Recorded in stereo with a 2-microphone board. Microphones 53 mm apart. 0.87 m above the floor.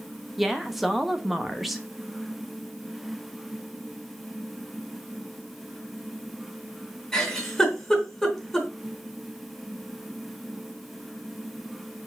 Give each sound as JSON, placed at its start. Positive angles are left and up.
{"t": 0.4, "sound": "a woman speaking", "side_deg": 0, "distance_m": 1.2}
{"t": 7.1, "sound": "a giggle", "side_deg": 10, "distance_m": 3.5}